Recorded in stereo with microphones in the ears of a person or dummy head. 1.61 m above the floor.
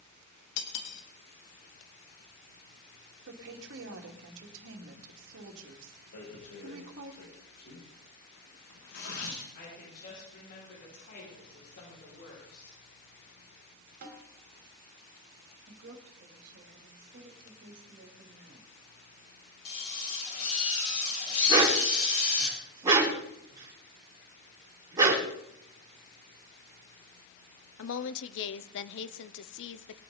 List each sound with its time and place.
0.6 s cutlery clinking: 65° left (ahead or behind), 1.5 m
3.3 s a woman speaking: 70° right (ahead or behind), 2.5 m
6.1 s tearing paper: 85° left, 6 m
9.6 s a woman speaking: 60° left (ahead or behind), 9.5 m
14.0 s a snare drum: 50° right (ahead or behind), 3 m
15.7 s a woman speaking: 55° right (ahead or behind), 3 m
19.6 s a drill: 45° left (ahead or behind), 4.5 m
21.5 s a dog barking: 25° right (ahead or behind), 3 m
27.8 s a woman speaking: 75° left (ahead or behind), 0.7 m